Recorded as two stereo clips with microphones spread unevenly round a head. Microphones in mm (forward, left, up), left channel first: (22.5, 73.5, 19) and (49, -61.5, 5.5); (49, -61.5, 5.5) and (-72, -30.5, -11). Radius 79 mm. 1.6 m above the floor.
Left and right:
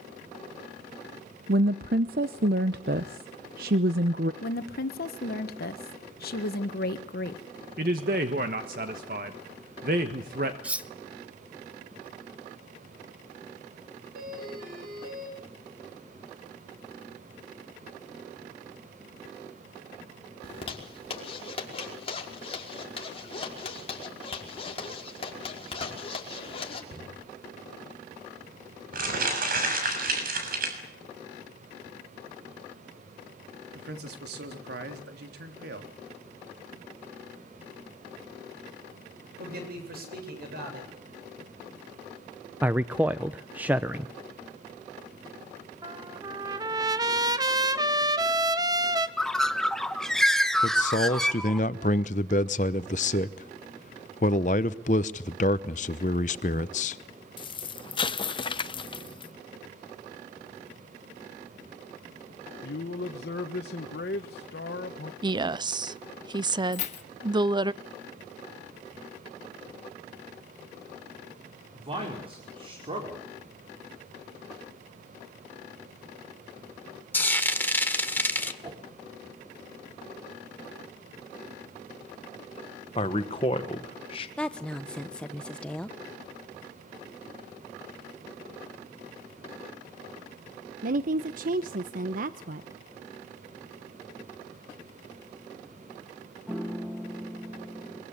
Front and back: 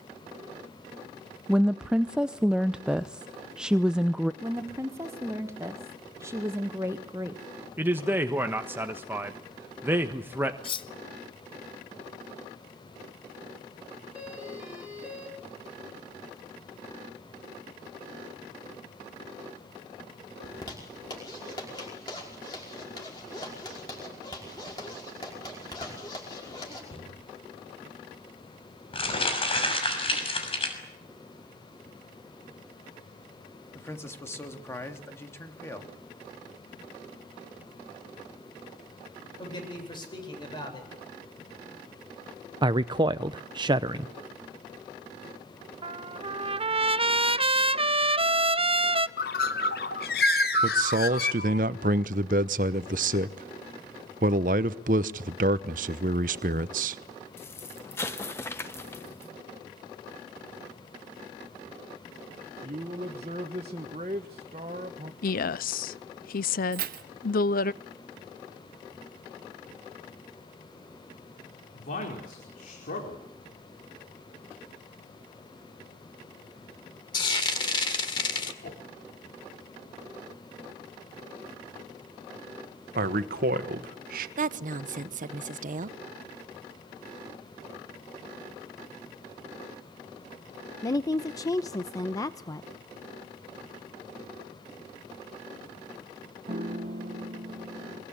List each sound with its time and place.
1.5 s a woman speaking: 105° right, 0.7 m
4.4 s a woman speaking: 90° left, 1.7 m
7.8 s a man speaking: 120° right, 1.4 m
10.6 s cutlery clinking: 5° left, 0.9 m
14.2 s a doorbell: 115° right, 9 m
20.4 s a zipper: 55° left, 5.5 m
26.9 s crumpling: 60° right, 7 m
33.8 s a man speaking: 85° right, 3.5 m
39.4 s a man speaking: 70° right, 8.5 m
42.6 s a man speaking: 160° right, 0.5 m
45.8 s a trumpet: 145° right, 0.7 m
49.2 s a bird: 15° left, 1.1 m
50.6 s a man speaking: 135° left, 0.8 m
57.4 s an explosion: 55° left, 0.8 m
62.6 s a man speaking: 110° left, 1.4 m
65.2 s a woman speaking: 15° right, 0.6 m
66.7 s keys jangling: 150° left, 1.9 m
71.7 s a man speaking: 25° right, 5 m
77.1 s frying: 35° left, 1.9 m
78.6 s a whoosh: 15° right, 3.5 m
83.0 s a man speaking: 165° left, 1.7 m
84.4 s a woman speaking: 175° right, 1.1 m
90.8 s a woman speaking: 65° right, 0.9 m
96.5 s a piano: 165° right, 1.4 m